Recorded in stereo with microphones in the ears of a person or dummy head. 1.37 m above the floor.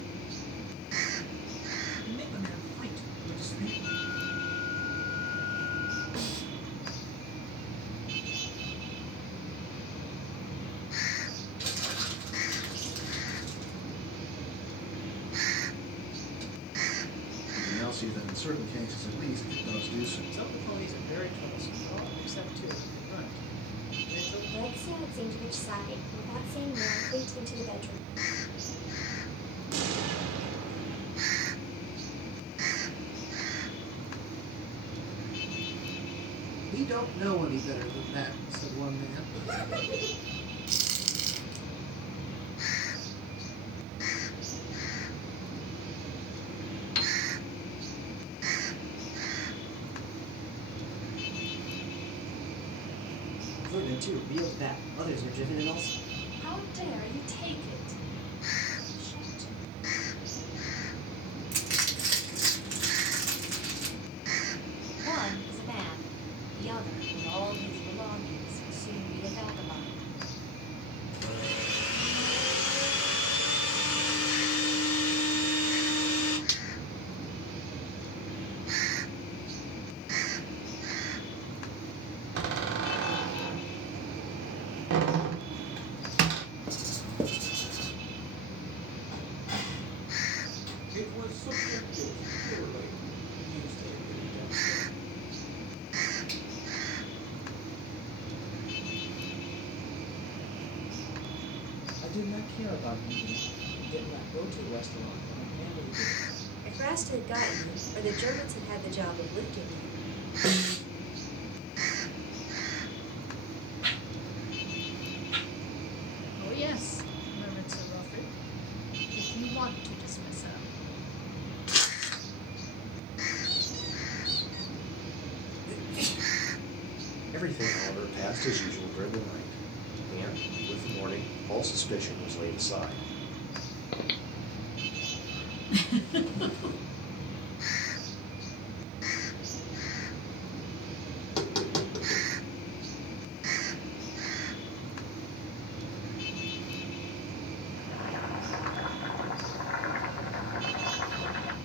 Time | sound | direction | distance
2.0 | a man speaking | 10° right (ahead or behind) | 1.4 m
3.8 | a flute | 35° right (ahead or behind) | 2.5 m
6.2 | a snare drum | 5° left (ahead or behind) | 1.4 m
11.6 | crumpling | 10° right (ahead or behind) | 1.8 m
17.6 | a man speaking | 10° left (ahead or behind) | 1.9 m
20.3 | a man speaking | 75° left (ahead or behind) | 1.0 m
24.5 | a woman speaking | centre (ahead or behind) | 3 m
29.7 | an explosion | 85° right | 0.6 m
36.7 | a man speaking | 55° right (ahead or behind) | 1.2 m
39.3 | laughter | 15° right (ahead or behind) | 2 m
40.7 | a crack | 40° right (ahead or behind) | 0.8 m
47.0 | a piano | 75° left (ahead or behind) | 0.7 m
53.6 | a man speaking | 35° right (ahead or behind) | 1.0 m
56.4 | a woman speaking | 5° left (ahead or behind) | 2.0 m
61.5 | crushing | 15° right (ahead or behind) | 1.9 m
64.9 | a woman speaking | centre (ahead or behind) | 2 m
71.1 | a blender | 65° left (ahead or behind) | 0.9 m
76.5 | breaking glass | 15° left (ahead or behind) | 1.9 m
82.3 | a door slam | 65° right (ahead or behind) | 0.6 m
86.7 | writing | 10° right (ahead or behind) | 0.8 m
89.1 | a cupboard door | 50° left (ahead or behind) | 2 m
90.9 | a woman speaking | 45° right (ahead or behind) | 0.8 m
96.3 | a finger snap | 5° left (ahead or behind) | 1.3 m
102.0 | a woman speaking | 45° left (ahead or behind) | 0.7 m
106.7 | a woman speaking | 60° right (ahead or behind) | 0.9 m
110.4 | a snare drum | 35° right (ahead or behind) | 1.8 m
113.8 | a whoosh | 20° right (ahead or behind) | 3 m
116.4 | a woman speaking | 60° left (ahead or behind) | 0.8 m
121.7 | crumpling | 70° left (ahead or behind) | 1.0 m
123.4 | a squeak | 30° right (ahead or behind) | 2.5 m
125.7 | a sneeze | 5° right (ahead or behind) | 3 m
127.3 | a man speaking | 15° left (ahead or behind) | 1.1 m
133.9 | breathing | 45° left (ahead or behind) | 0.5 m
135.7 | a giggle | 25° left (ahead or behind) | 1.4 m
141.2 | tapping | 30° left (ahead or behind) | 1.2 m
147.8 | boiling | 50° left (ahead or behind) | 0.8 m